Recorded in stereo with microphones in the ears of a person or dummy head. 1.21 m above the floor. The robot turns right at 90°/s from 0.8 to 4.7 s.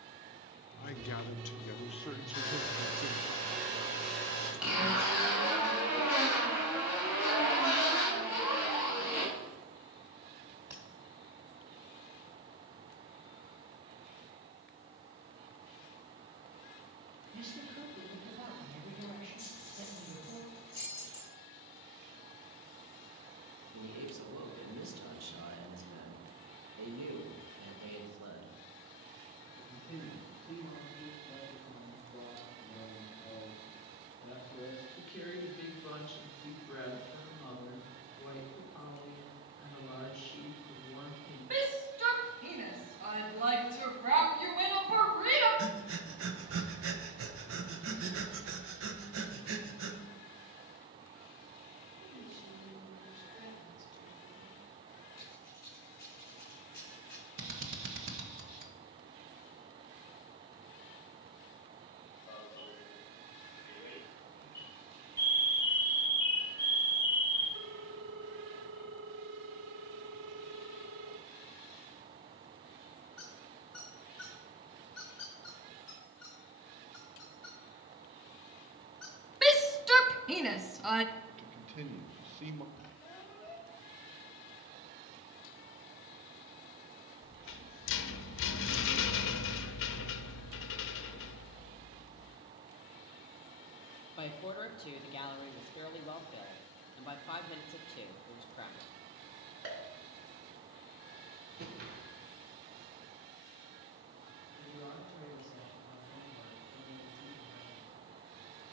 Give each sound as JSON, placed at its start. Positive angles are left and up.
{"t": 0.8, "sound": "a man speaking", "azimuth_deg": 45, "distance_m": 0.5}
{"t": 2.3, "sound": "a hair dryer", "azimuth_deg": 70, "distance_m": 2.5}
{"t": 4.6, "sound": "a zipper", "side_deg": 0, "distance_m": 3.0}
{"t": 10.7, "sound": "tapping", "side_deg": -15, "distance_m": 2.0}
{"t": 17.3, "sound": "a man speaking", "side_deg": -45, "distance_m": 2.5}
{"t": 19.4, "sound": "keys jangling", "side_deg": -25, "distance_m": 3.0}
{"t": 23.7, "sound": "a man speaking", "side_deg": -75, "distance_m": 1.9}
{"t": 29.4, "sound": "a man speaking", "side_deg": 10, "distance_m": 5.5}
{"t": 35.0, "sound": "a woman speaking", "side_deg": 5, "distance_m": 3.0}
{"t": 41.5, "sound": "a shout", "side_deg": -35, "distance_m": 2.0}
{"t": 45.6, "sound": "breathing", "side_deg": -60, "distance_m": 1.1}
{"t": 52.0, "sound": "a woman speaking", "side_deg": -65, "distance_m": 3.5}
{"t": 55.2, "sound": "scissors", "side_deg": 15, "distance_m": 5.5}
{"t": 57.4, "sound": "a drill", "side_deg": -65, "distance_m": 1.5}
{"t": 62.3, "sound": "an alarm", "side_deg": 10, "distance_m": 4.5}
{"t": 67.5, "sound": "a ringtone", "side_deg": -70, "distance_m": 0.9}
{"t": 73.2, "sound": "a squeak", "side_deg": 5, "distance_m": 1.4}
{"t": 79.4, "sound": "a shout", "side_deg": 0, "distance_m": 0.6}
{"t": 81.3, "sound": "a man speaking", "side_deg": -35, "distance_m": 1.0}
{"t": 82.8, "sound": "a squeak", "side_deg": 0, "distance_m": 1.1}
{"t": 87.2, "sound": "a rattle", "side_deg": 60, "distance_m": 0.6}
{"t": 94.2, "sound": "a woman speaking", "side_deg": 25, "distance_m": 0.8}
{"t": 99.6, "sound": "a pop", "side_deg": -75, "distance_m": 2.0}
{"t": 101.6, "sound": "a whoosh", "side_deg": -45, "distance_m": 1.0}
{"t": 104.6, "sound": "a man speaking", "side_deg": -85, "distance_m": 3.5}